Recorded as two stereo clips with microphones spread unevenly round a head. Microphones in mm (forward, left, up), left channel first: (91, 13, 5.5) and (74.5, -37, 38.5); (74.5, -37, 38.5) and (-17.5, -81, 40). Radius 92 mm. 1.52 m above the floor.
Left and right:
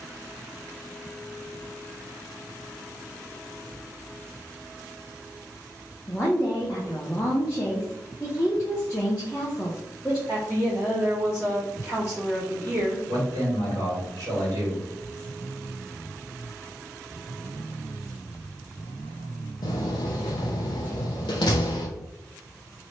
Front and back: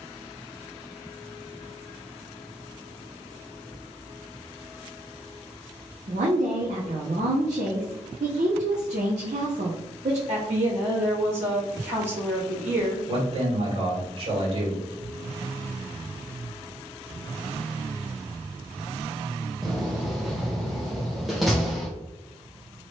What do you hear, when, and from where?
6.1 s a woman speaking: 165° left, 0.6 m
10.3 s a woman speaking: 175° left, 1.7 m
13.1 s a man speaking: 120° right, 1.8 m
19.6 s a door slam: 115° left, 0.5 m